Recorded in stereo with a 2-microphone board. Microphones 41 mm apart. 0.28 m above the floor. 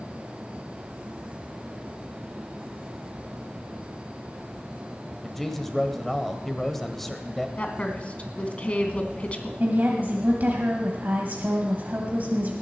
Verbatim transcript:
If Jesus rose at all, he rose on a certain day. At first, this cave looked pitch black. And yet, as he looked at her with eyes filled with hopeless misery,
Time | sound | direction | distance
5.2 | a woman speaking | 5° left (ahead or behind) | 1.1 m
7.6 | a woman speaking | 30° left (ahead or behind) | 2 m
9.6 | a woman speaking | 45° right (ahead or behind) | 1.8 m